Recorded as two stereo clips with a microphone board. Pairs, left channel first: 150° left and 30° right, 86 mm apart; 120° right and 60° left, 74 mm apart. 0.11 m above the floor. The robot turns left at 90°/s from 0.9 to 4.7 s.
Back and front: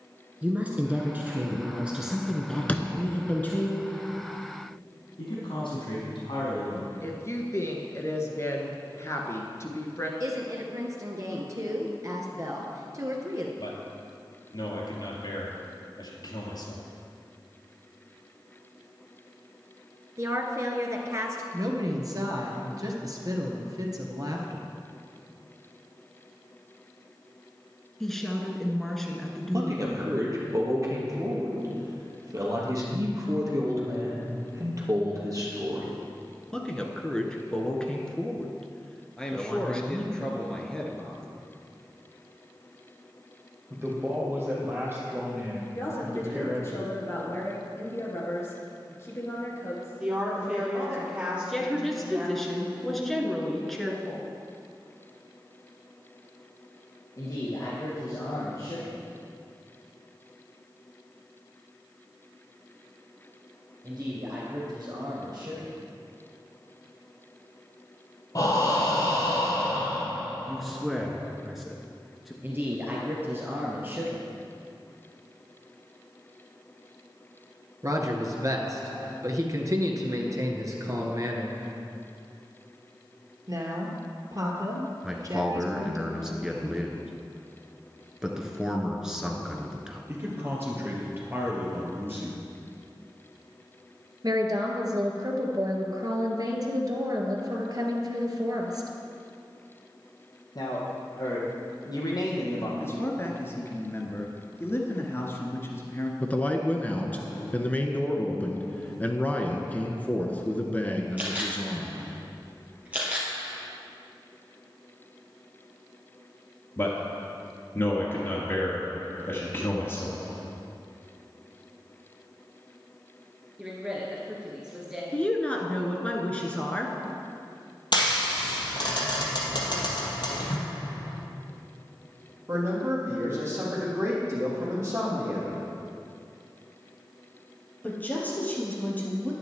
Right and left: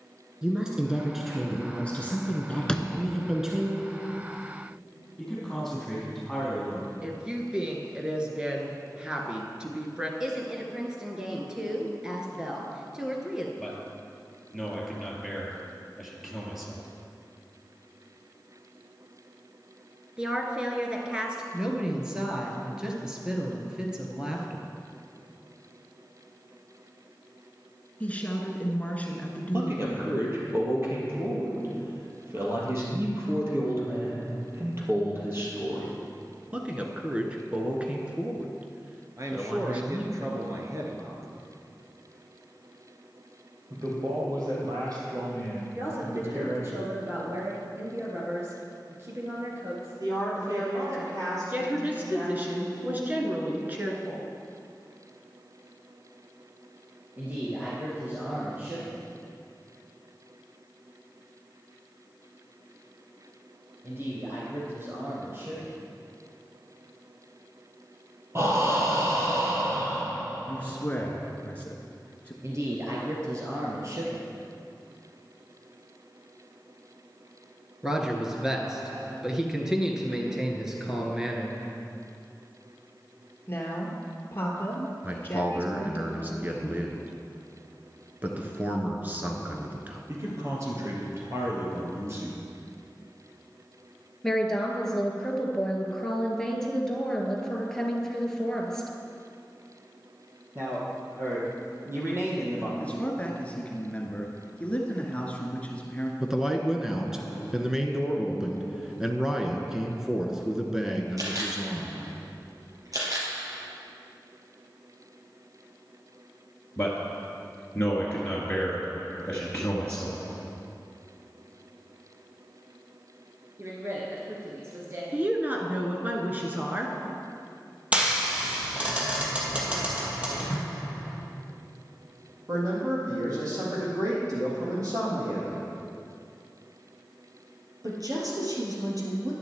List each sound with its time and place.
0.4 s a woman speaking: straight ahead, 1.1 m; by 3.7 s 110° left, 1.1 m
2.7 s a door slam: 175° right, 0.8 m; by 2.9 s 165° left, 0.8 m
5.2 s a man speaking: 150° left, 4 m
7.0 s a woman speaking: 130° left, 1.4 m
10.2 s a woman speaking: 15° right, 1.5 m
13.6 s a man speaking: 145° left, 2.5 m
20.2 s a woman speaking: 10° right, 1.4 m
21.5 s a woman speaking: 15° right, 1.6 m
28.0 s a woman speaking: 130° right, 1.1 m
29.5 s a man speaking: 10° left, 3 m
36.5 s a man speaking: 85° left, 1.1 m
39.2 s a man speaking: 70° left, 1.5 m
43.7 s a man speaking: 30° left, 3 m
45.8 s a woman speaking: 100° left, 2.5 m
50.0 s a woman speaking: 45° left, 3 m
51.5 s a woman speaking: 60° left, 1.5 m
57.2 s a man speaking: 115° left, 2.5 m
63.8 s a man speaking: 10° left, 4 m
68.3 s breathing: 110° left, 2.5 m
70.5 s a man speaking: 110° right, 1.1 m
72.4 s a man speaking: 30° left, 2.0 m
77.8 s a man speaking: 20° right, 1.5 m
83.5 s a woman speaking: 65° right, 2 m
85.0 s a man speaking: 40° left, 1.2 m
90.1 s a man speaking: 25° left, 2.5 m
94.2 s a woman speaking: 40° right, 1.6 m
100.5 s a man speaking: 115° left, 3 m
102.8 s a man speaking: straight behind, 1.4 m
106.2 s a man speaking: 130° left, 1.1 m
111.2 s a camera shutter: 40° left, 3 m
116.8 s a man speaking: straight behind, 1.4 m
123.6 s a woman speaking: 45° left, 1.7 m
125.1 s a woman speaking: 90° left, 1.2 m
127.9 s frying: 130° left, 2.5 m
132.5 s a man speaking: 25° left, 3.5 m
137.8 s a woman speaking: 80° left, 3 m